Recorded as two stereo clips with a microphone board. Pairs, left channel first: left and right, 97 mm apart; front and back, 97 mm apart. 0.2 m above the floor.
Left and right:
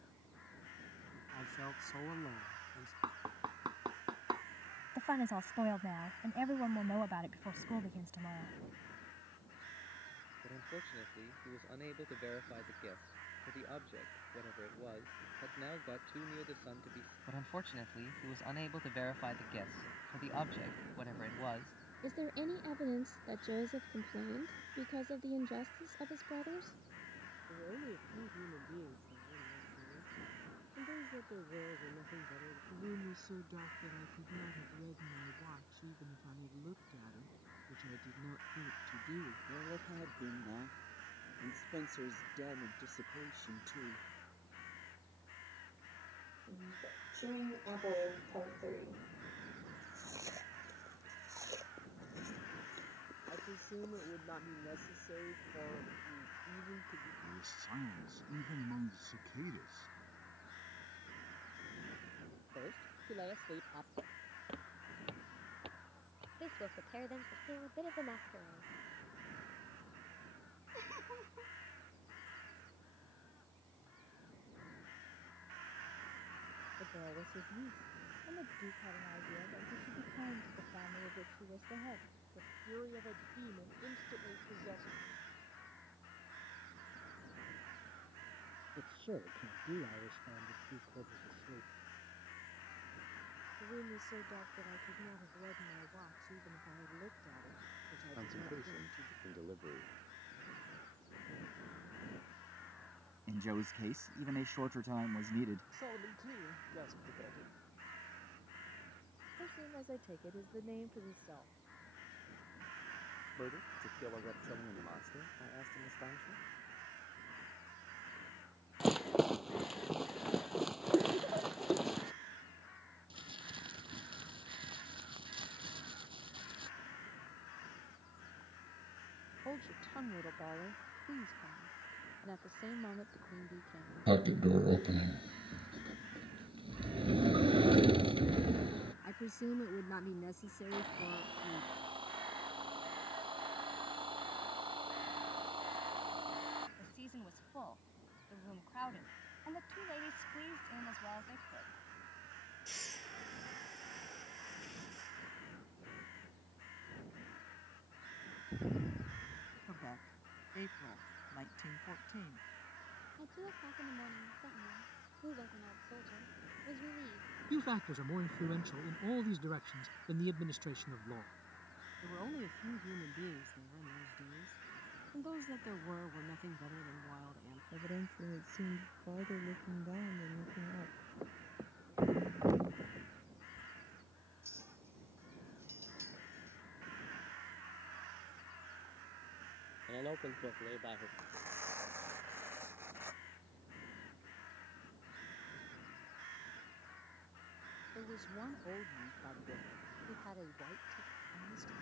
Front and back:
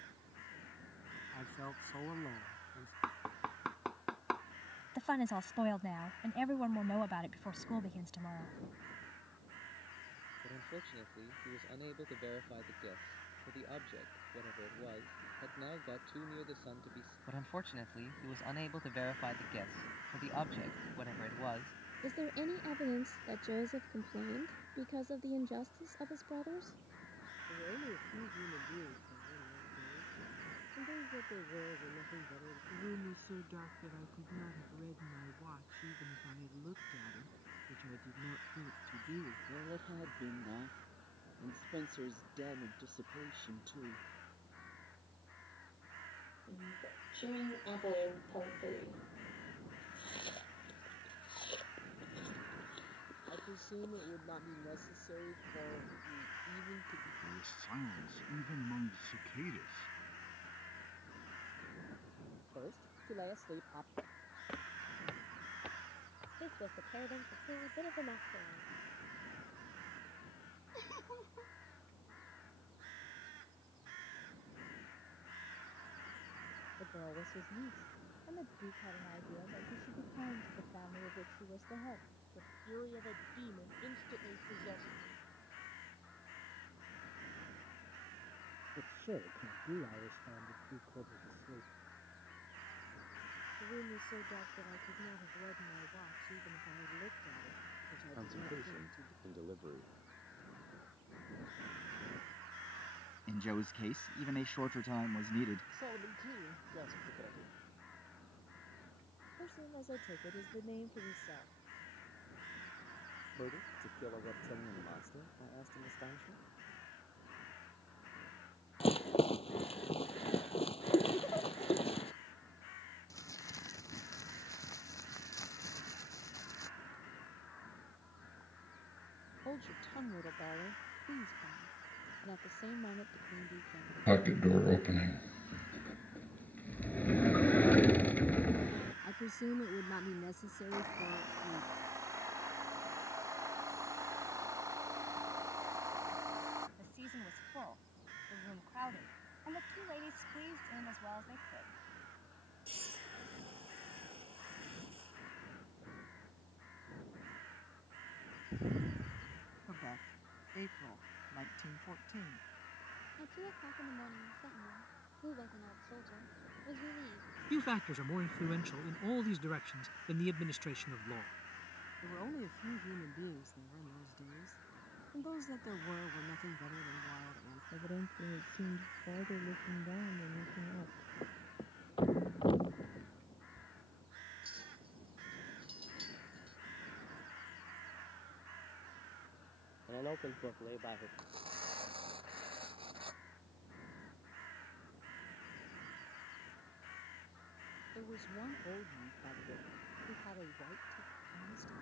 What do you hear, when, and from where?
1.3 s a man speaking: 60° left
3.0 s knocking: 95° right
5.0 s a woman speaking: 85° right
10.4 s a man speaking: 165° right
17.3 s a man speaking: 45° left
22.0 s a woman speaking: 135° right
27.5 s a woman speaking: 75° right
32.7 s a woman speaking: 120° right
39.5 s a woman speaking: 140° right
46.5 s chewing: 35° right
53.3 s a woman speaking: 20° left
57.2 s a man speaking: 75° right
62.5 s a man speaking: 125° right
64.0 s footsteps: 80° right; by 66.3 s 110° right
66.4 s a woman speaking: 5° right
70.7 s a giggle: 40° right
76.8 s a woman speaking: 55° right
82.3 s a woman speaking: 35° right
88.8 s a man speaking: 115° right
93.6 s a woman speaking: 40° right
98.1 s a man speaking: 140° right
103.3 s a man speaking: 65° right
105.7 s a man speaking: 140° right
109.4 s a woman speaking: 15° right
113.4 s a man speaking: 10° left
118.8 s a rattle: 5° right
121.1 s a giggle: 60° right
123.1 s crumpling: 60° right
129.4 s a woman speaking: 10° right
134.1 s a sliding door: 75° right
139.0 s a woman speaking: 40° left
140.7 s a blender: 120° right
146.8 s a woman speaking: 145° left
152.7 s breathing: straight behind
159.7 s a woman speaking: 45° left
163.2 s a woman speaking: 45° right
167.5 s a man speaking: 90° right
172.0 s a woman speaking: 35° right
177.7 s a woman speaking: 30° right
181.2 s a thud: 35° right
184.4 s a clink: 155° right
189.9 s a man speaking: 65° right
191.2 s tearing paper: 155° right
197.9 s a woman speaking: 5° right